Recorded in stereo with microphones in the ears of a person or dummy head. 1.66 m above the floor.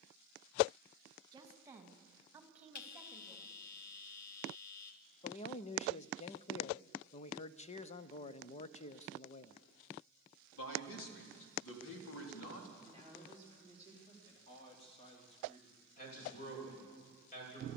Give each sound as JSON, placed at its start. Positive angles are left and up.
{"t": 1.3, "sound": "a woman speaking", "side_deg": -20, "distance_m": 2.0}
{"t": 2.8, "sound": "a bell", "side_deg": 55, "distance_m": 1.3}
{"t": 5.2, "sound": "a man speaking", "side_deg": 35, "distance_m": 0.6}
{"t": 10.6, "sound": "a man speaking", "side_deg": 85, "distance_m": 4.0}
{"t": 12.9, "sound": "a woman speaking", "side_deg": 25, "distance_m": 4.0}
{"t": 14.2, "sound": "a man speaking", "side_deg": 25, "distance_m": 3.0}
{"t": 16.0, "sound": "a man speaking", "side_deg": 50, "distance_m": 7.5}